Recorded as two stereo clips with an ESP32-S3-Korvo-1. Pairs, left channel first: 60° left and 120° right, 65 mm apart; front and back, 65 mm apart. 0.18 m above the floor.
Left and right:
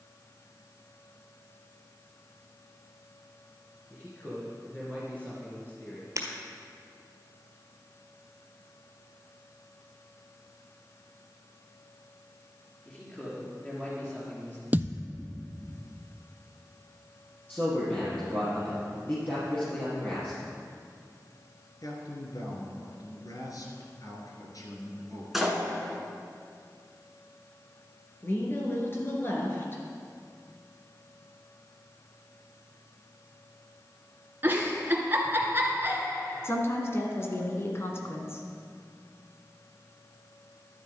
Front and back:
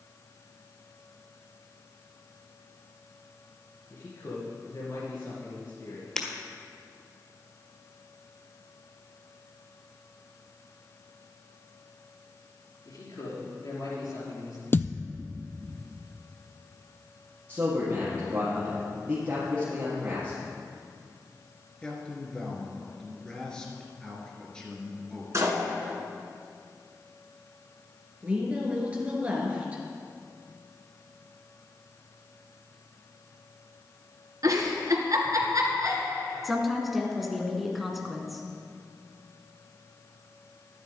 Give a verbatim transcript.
If he could, there might be something in the spirit. If he could, there might be something in the spirit. Sobered Matt got up and leaped out briskly on the grass. Captain Valmont rasped out a German oath. Lean a little to the left. Sometimes death has the immediate consequence.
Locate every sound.
3.9 s a man speaking: 5° right, 2.5 m
6.2 s breaking glass: 80° right, 1.6 m
12.8 s a man speaking: 10° right, 4.5 m
14.7 s a thud: 60° right, 0.8 m
17.5 s a man speaking: 115° left, 3.5 m
21.8 s a man speaking: 75° left, 2.5 m
25.3 s a door slam: 155° left, 1.7 m
28.2 s a woman speaking: 110° left, 2.5 m
34.4 s a giggle: 175° right, 1.9 m
36.4 s a woman speaking: 90° left, 1.5 m